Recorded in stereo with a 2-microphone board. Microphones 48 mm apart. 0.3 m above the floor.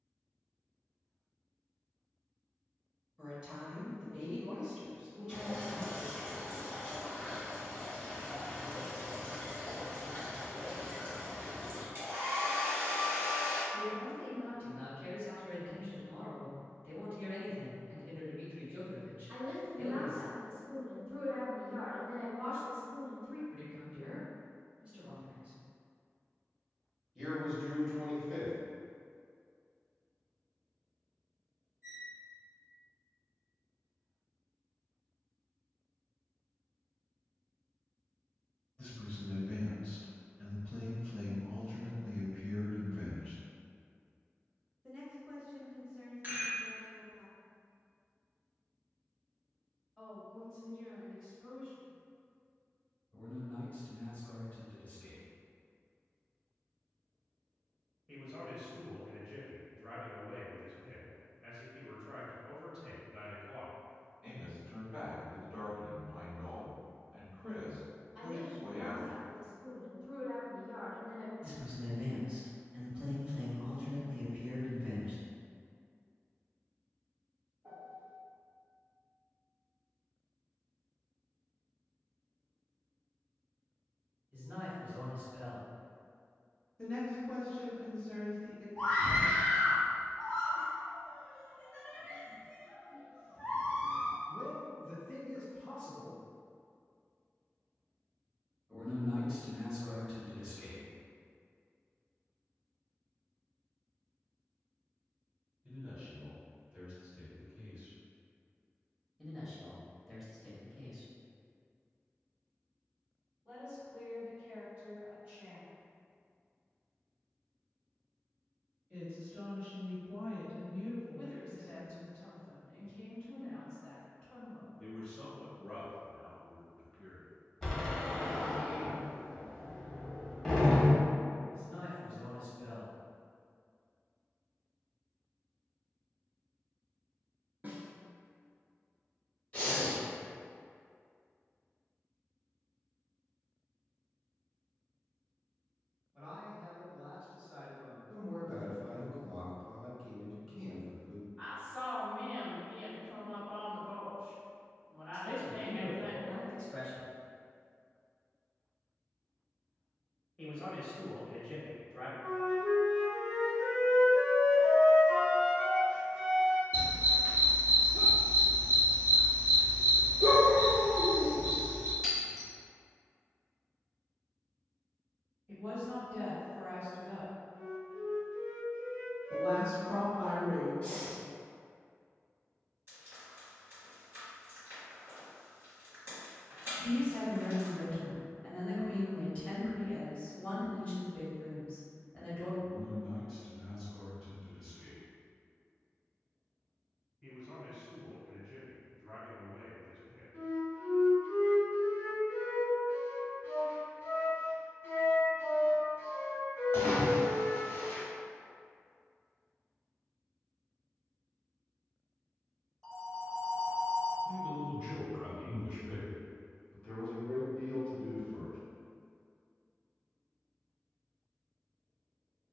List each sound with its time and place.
3.2 s a woman speaking: 15° right (ahead or behind), 1.2 m
5.3 s dripping: 25° left (ahead or behind), 1.0 m
11.9 s a hair dryer: 60° right (ahead or behind), 1.0 m
13.7 s a man speaking: 45° right (ahead or behind), 1.5 m
19.3 s a woman speaking: 30° right (ahead or behind), 1.1 m
23.5 s a man speaking: 25° right (ahead or behind), 1.0 m
27.1 s a man speaking: 5° right (ahead or behind), 1.0 m
31.8 s a squeak: 50° right (ahead or behind), 1.1 m
38.8 s a man speaking: 25° left (ahead or behind), 1.3 m
44.8 s a woman speaking: 20° right (ahead or behind), 0.9 m
46.2 s a rattle: 45° right (ahead or behind), 1.0 m
50.0 s a woman speaking: 5° left (ahead or behind), 1.2 m
53.1 s a man speaking: 30° left (ahead or behind), 1.0 m
58.1 s a man speaking: 15° right (ahead or behind), 0.9 m
64.2 s a man speaking: 25° right (ahead or behind), 1.1 m
68.2 s a woman speaking: 20° right (ahead or behind), 1.8 m
71.4 s a man speaking: 20° right (ahead or behind), 1.0 m
77.6 s a piano: 40° right (ahead or behind), 1.3 m
84.3 s a man speaking: 45° right (ahead or behind), 1.7 m
86.8 s a woman speaking: 20° left (ahead or behind), 0.9 m
88.8 s a scream: 10° left (ahead or behind), 0.9 m
94.3 s a man speaking: 20° left (ahead or behind), 1.5 m
98.7 s a man speaking: 10° right (ahead or behind), 1.3 m
105.6 s a man speaking: 25° right (ahead or behind), 1.6 m
109.2 s a man speaking: centre (ahead or behind), 0.9 m
113.5 s a woman speaking: 30° right (ahead or behind), 1.8 m
118.9 s a woman speaking: 35° right (ahead or behind), 1.6 m
121.2 s a woman speaking: 15° left (ahead or behind), 0.9 m
124.8 s a man speaking: 20° left (ahead or behind), 1.0 m
127.6 s a door slam: 10° left (ahead or behind), 0.8 m
131.5 s a man speaking: 20° left (ahead or behind), 1.2 m
137.6 s a snare drum: 40° right (ahead or behind), 0.6 m
139.5 s breathing: 30° left (ahead or behind), 1.0 m
146.1 s a man speaking: 30° right (ahead or behind), 1.3 m
148.1 s a man speaking: centre (ahead or behind), 1.1 m
151.4 s a woman speaking: 15° right (ahead or behind), 1.4 m
155.1 s a man speaking: 25° left (ahead or behind), 1.7 m
160.4 s a man speaking: 15° left (ahead or behind), 0.9 m
162.2 s a flute: 15° right (ahead or behind), 0.9 m
166.7 s a dog barking: 45° right (ahead or behind), 1.2 m
172.0 s breaking glass: 5° right (ahead or behind), 1.2 m
175.5 s a woman speaking: 50° right (ahead or behind), 2.0 m
177.5 s a flute: 60° right (ahead or behind), 1.1 m
179.3 s a woman speaking: 40° right (ahead or behind), 1.7 m
180.8 s breathing: 25° left (ahead or behind), 0.9 m
182.9 s frying: 55° right (ahead or behind), 1.6 m
186.8 s a woman speaking: 30° left (ahead or behind), 1.0 m
192.6 s a man speaking: centre (ahead or behind), 1.9 m
197.2 s a man speaking: 10° left (ahead or behind), 1.4 m
200.3 s a flute: 55° left (ahead or behind), 0.9 m
206.7 s a splash: 50° left (ahead or behind), 0.8 m
212.8 s a phone ringing: 10° left (ahead or behind), 0.8 m
214.2 s a man speaking: 25° right (ahead or behind), 1.7 m
216.7 s a man speaking: 25° left (ahead or behind), 0.9 m